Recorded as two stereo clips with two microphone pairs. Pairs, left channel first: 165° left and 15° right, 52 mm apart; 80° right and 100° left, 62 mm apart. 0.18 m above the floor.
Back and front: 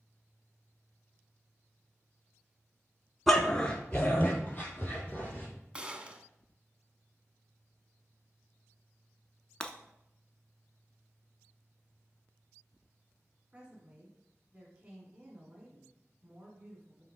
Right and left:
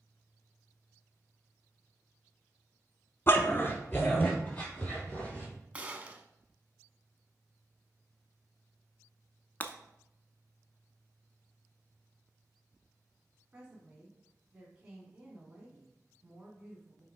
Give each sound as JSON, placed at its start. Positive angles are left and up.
{"t": 3.3, "sound": "a dog barking", "azimuth_deg": -110, "distance_m": 0.6}
{"t": 5.7, "sound": "a gunshot", "azimuth_deg": 45, "distance_m": 0.6}
{"t": 9.6, "sound": "breaking glass", "azimuth_deg": -130, "distance_m": 0.6}
{"t": 13.5, "sound": "a woman speaking", "azimuth_deg": 35, "distance_m": 1.5}